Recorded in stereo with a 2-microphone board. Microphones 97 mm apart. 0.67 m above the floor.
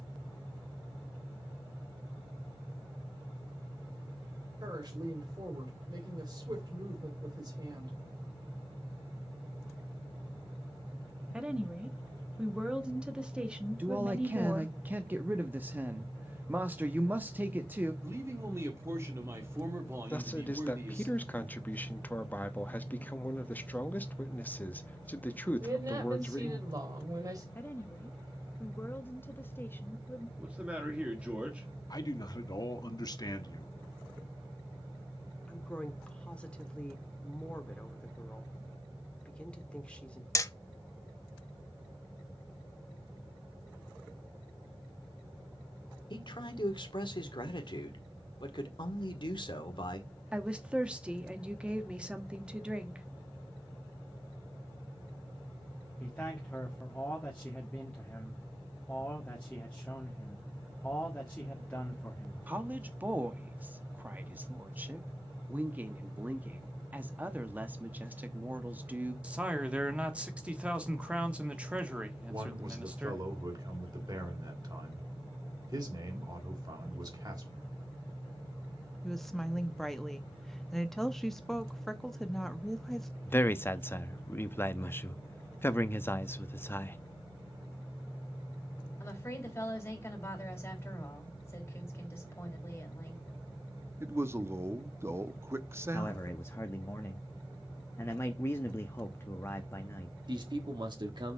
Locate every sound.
4.6 s a woman speaking: 45° right (ahead or behind), 2.5 m
11.3 s a woman speaking: 10° right (ahead or behind), 1.2 m
13.8 s a man speaking: 20° right (ahead or behind), 0.6 m
18.0 s a man speaking: 30° right (ahead or behind), 1.5 m
20.1 s a man speaking: 20° left (ahead or behind), 0.7 m
25.6 s a woman speaking: 40° right (ahead or behind), 2.5 m
27.6 s a woman speaking: 25° left (ahead or behind), 0.8 m
30.4 s a man speaking: 15° right (ahead or behind), 1.6 m
31.9 s a man speaking: 45° left (ahead or behind), 0.9 m
35.5 s a woman speaking: 10° left (ahead or behind), 1.4 m
40.4 s hammering: 35° left (ahead or behind), 0.6 m
46.1 s a man speaking: 55° left (ahead or behind), 1.4 m
50.3 s a woman speaking: 10° right (ahead or behind), 1.1 m
56.0 s a man speaking: 15° left (ahead or behind), 1.4 m
62.5 s a woman speaking: 15° right (ahead or behind), 0.9 m
69.2 s a man speaking: 10° right (ahead or behind), 1.2 m
72.3 s a man speaking: 45° right (ahead or behind), 2.5 m
79.0 s a woman speaking: 5° left (ahead or behind), 0.6 m
83.2 s a man speaking: 25° left (ahead or behind), 0.5 m
89.0 s a woman speaking: 25° left (ahead or behind), 2.5 m
94.0 s a man speaking: 25° right (ahead or behind), 0.7 m
95.9 s a man speaking: 25° left (ahead or behind), 0.6 m
100.3 s a man speaking: 50° right (ahead or behind), 1.2 m